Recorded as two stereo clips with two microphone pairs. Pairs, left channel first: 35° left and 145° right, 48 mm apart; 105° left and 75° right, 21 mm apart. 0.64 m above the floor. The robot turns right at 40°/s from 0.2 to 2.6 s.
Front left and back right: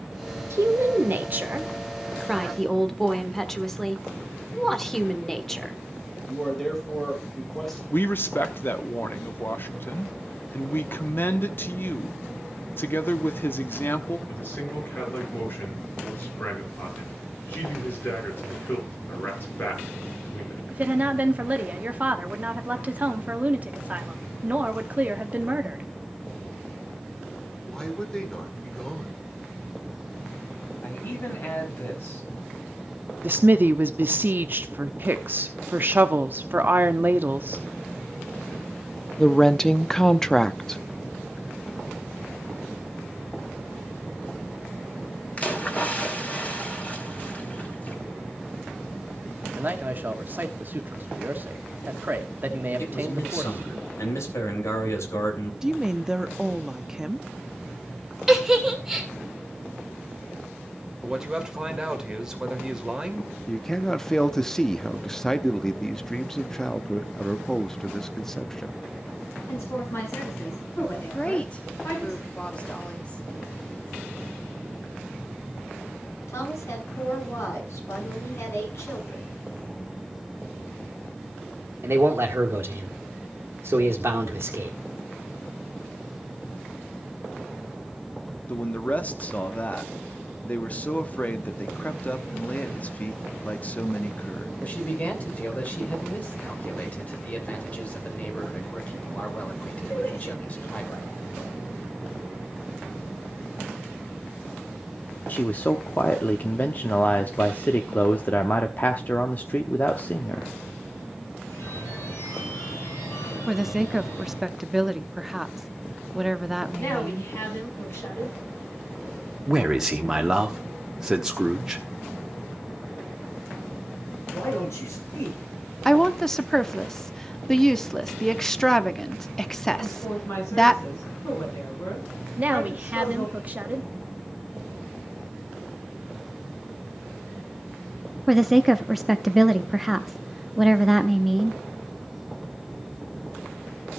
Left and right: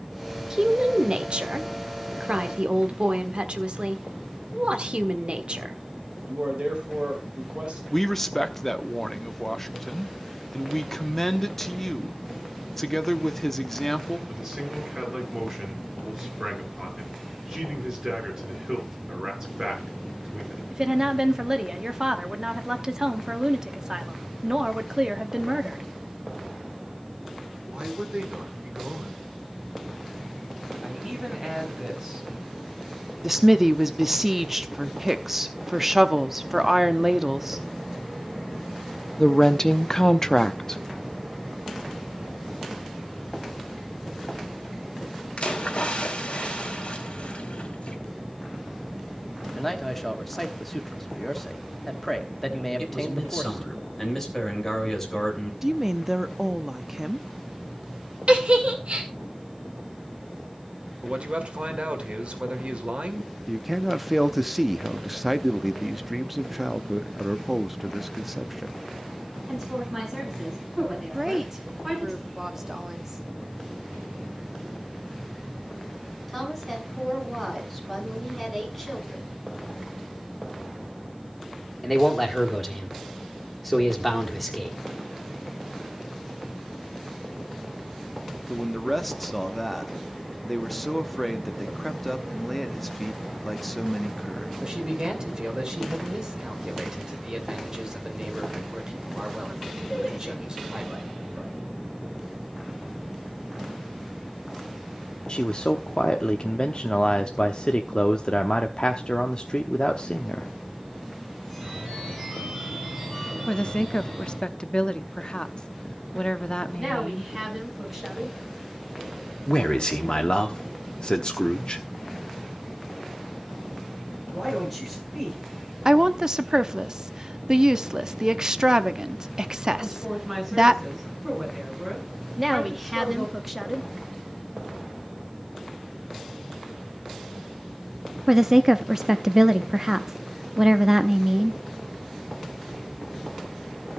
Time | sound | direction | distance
0.5 | a woman speaking | 130° right | 1.3 m
6.2 | a man speaking | 50° right | 2.5 m
7.9 | a man speaking | 30° left | 1.0 m
14.3 | a man speaking | 10° right | 7.5 m
20.7 | a woman speaking | 110° right | 1.2 m
27.6 | a man speaking | 40° right | 2.5 m
30.8 | a man speaking | 5° right | 4 m
33.2 | a woman speaking | 140° right | 0.8 m
39.2 | a woman speaking | 85° left | 0.6 m
45.4 | a splash | 90° left | 2.5 m
49.6 | a man speaking | 170° right | 1.4 m
52.8 | a man speaking | 35° left | 3.5 m
55.6 | a woman speaking | 85° right | 0.6 m
58.3 | a giggle | 65° right | 2.5 m
61.0 | a man speaking | 70° right | 2 m
63.5 | a man speaking | 15° right | 0.6 m
69.5 | a woman speaking | 15° left | 5.5 m
71.1 | a woman speaking | 10° right | 1.1 m
76.3 | a woman speaking | 20° left | 6.5 m
81.8 | a man speaking | 165° right | 1.6 m
88.5 | a man speaking | 20° left | 0.9 m
94.6 | a man speaking | 20° right | 3 m
99.9 | a man speaking | 5° right | 7.5 m
105.3 | a man speaking | 75° left | 0.8 m
111.4 | a phone ringing | 10° left | 5.5 m
113.5 | a woman speaking | 130° left | 0.7 m
116.8 | a woman speaking | 5° left | 6 m
119.5 | a man speaking | 135° left | 1.0 m
124.3 | a man speaking | 15° left | 9 m
125.8 | a woman speaking | 40° right | 0.7 m
129.8 | a woman speaking | 5° left | 7 m
132.4 | a woman speaking | 140° right | 0.9 m
138.3 | a woman speaking | 60° right | 0.6 m